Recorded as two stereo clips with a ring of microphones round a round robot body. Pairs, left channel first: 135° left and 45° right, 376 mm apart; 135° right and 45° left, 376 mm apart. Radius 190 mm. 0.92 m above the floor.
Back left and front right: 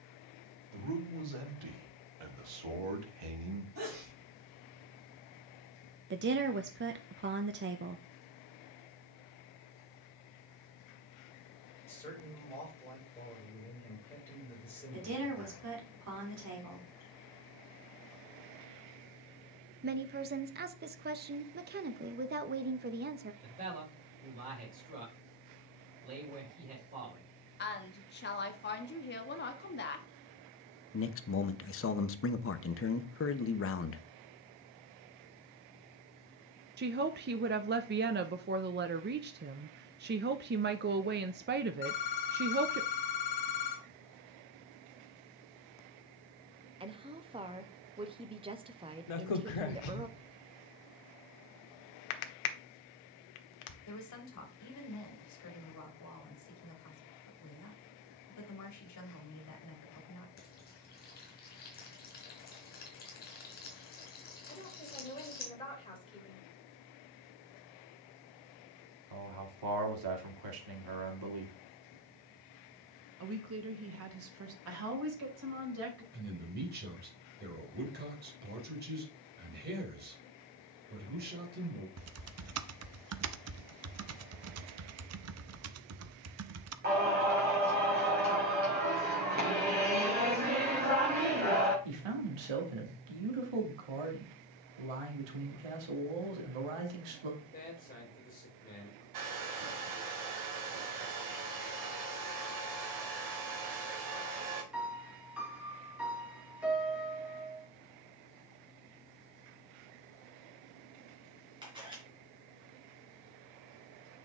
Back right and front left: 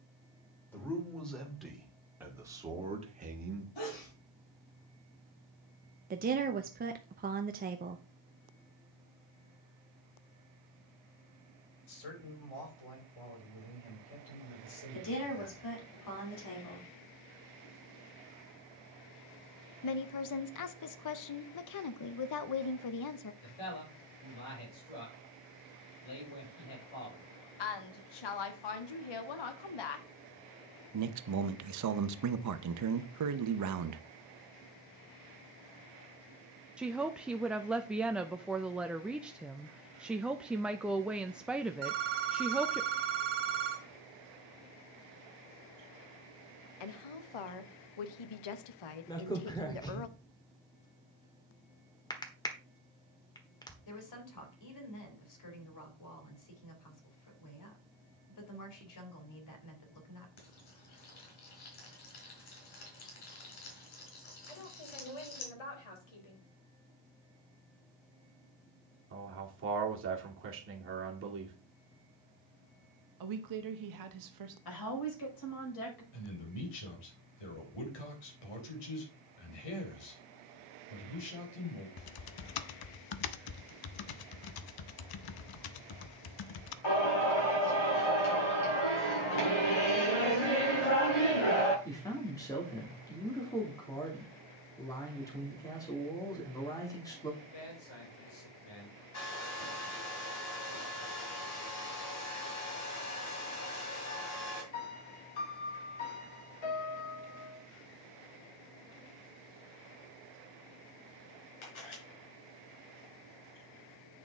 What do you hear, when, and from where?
0.7 s a man speaking: 50° right, 3.5 m; by 3.6 s 15° right, 1.5 m
3.8 s a sneeze: 100° right, 6 m
6.1 s a woman speaking: 5° right, 0.7 m
11.9 s a man speaking: 140° right, 5.5 m
14.9 s a woman speaking: 95° right, 3 m
19.8 s a woman speaking: 105° right, 0.8 m
23.4 s a man speaking: 115° right, 5 m
27.6 s a woman speaking: 160° right, 1.3 m
30.9 s a man speaking: 85° left, 0.9 m
36.8 s a woman speaking: 40° right, 0.6 m
41.8 s a phone ringing: 100° left, 2.0 m
46.8 s a woman speaking: 120° right, 1.0 m
49.1 s a crack: 145° left, 1.3 m
53.9 s a woman speaking: 175° right, 2.5 m
60.4 s frying: 160° right, 4 m
64.5 s a woman speaking: 150° right, 4 m
69.1 s a man speaking: 15° right, 2.5 m
73.2 s a woman speaking: 10° left, 1.3 m
74.7 s a woman speaking: 100° right, 5 m
76.1 s a man speaking: 110° right, 4 m
82.0 s typing on a keyboard: 100° right, 0.7 m
86.8 s singing: 110° right, 5.5 m
91.8 s a man speaking: 55° right, 2.5 m
97.4 s a man speaking: 155° right, 3.5 m
99.1 s a hair dryer: 85° right, 3 m
104.7 s a piano: 130° right, 2.5 m
111.6 s a camera shutter: 125° right, 4 m